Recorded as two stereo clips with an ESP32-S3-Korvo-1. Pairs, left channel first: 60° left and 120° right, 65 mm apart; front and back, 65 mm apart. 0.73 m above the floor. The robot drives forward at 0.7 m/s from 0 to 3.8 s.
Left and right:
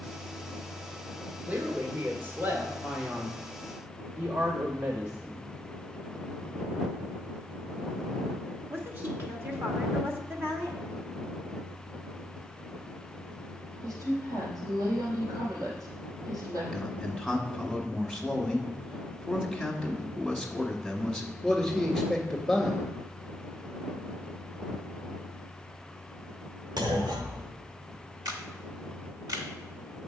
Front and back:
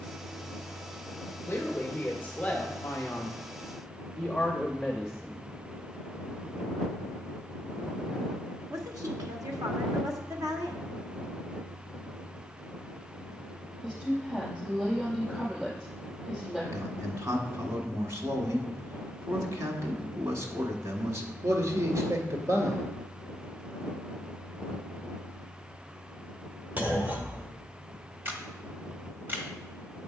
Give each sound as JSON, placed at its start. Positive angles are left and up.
{"t": 1.5, "sound": "a woman speaking", "azimuth_deg": -55, "distance_m": 2.0}
{"t": 2.8, "sound": "a man speaking", "azimuth_deg": -50, "distance_m": 1.0}
{"t": 8.7, "sound": "a woman speaking", "azimuth_deg": -170, "distance_m": 1.3}
{"t": 13.8, "sound": "a woman speaking", "azimuth_deg": -100, "distance_m": 3.5}
{"t": 16.7, "sound": "a man speaking", "azimuth_deg": 155, "distance_m": 1.6}
{"t": 21.4, "sound": "a man speaking", "azimuth_deg": 150, "distance_m": 1.9}
{"t": 26.8, "sound": "a clunk", "azimuth_deg": -115, "distance_m": 1.0}
{"t": 28.2, "sound": "a camera shutter", "azimuth_deg": -125, "distance_m": 1.2}